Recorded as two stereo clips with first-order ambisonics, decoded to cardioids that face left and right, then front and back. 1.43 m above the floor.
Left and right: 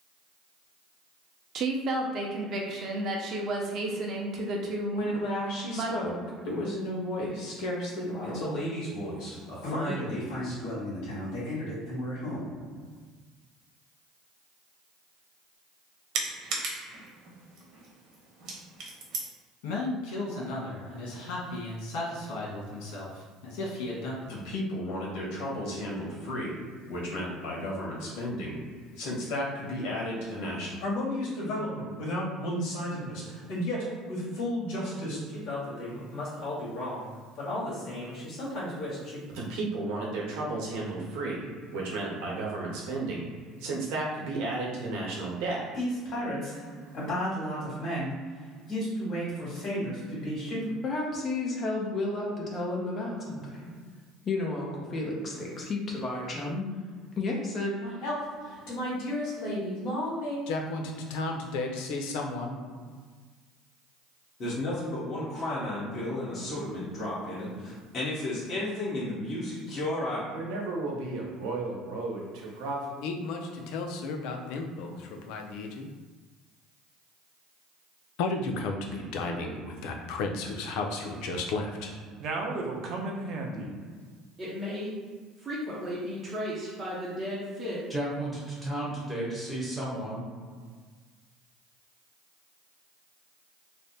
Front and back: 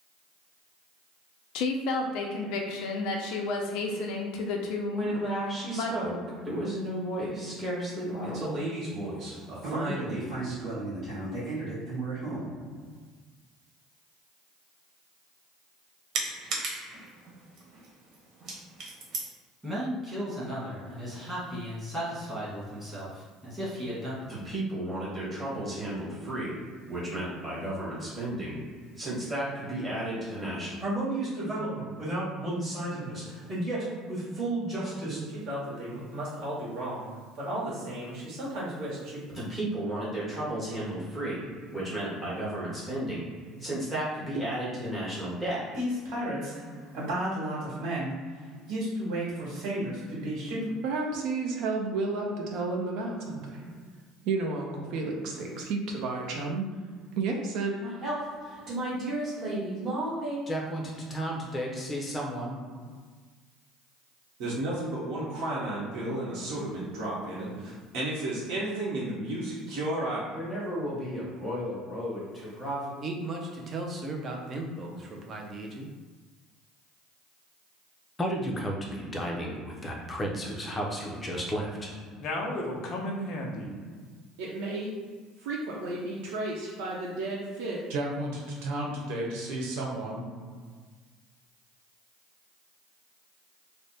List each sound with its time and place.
1.6 s a woman speaking: 30° right, 0.6 m
4.9 s a woman speaking: 100° left, 1.7 m
8.2 s a man speaking: 125° left, 1.8 m
9.6 s a man speaking: 125° left, 1.5 m
16.1 s crushing: 130° right, 1.0 m
19.6 s a man speaking: 95° left, 1.4 m
24.2 s a man speaking: 105° left, 1.4 m
30.8 s a man speaking: 115° left, 1.5 m
35.3 s a man speaking: 145° left, 1.6 m
39.3 s a man speaking: 95° right, 1.1 m
45.7 s a man speaking: 145° left, 1.9 m
50.8 s a woman speaking: 150° left, 0.7 m
57.8 s a woman speaking: 120° left, 1.6 m
60.5 s a man speaking: 80° left, 0.6 m
64.4 s a man speaking: 155° left, 1.2 m
70.3 s a man speaking: 85° right, 1.0 m
73.0 s a man speaking: 115° left, 0.5 m
78.2 s a man speaking: 75° left, 0.6 m
82.2 s a man speaking: 45° right, 0.6 m
84.4 s a woman speaking: 170° right, 0.7 m
87.9 s a man speaking: 175° left, 1.1 m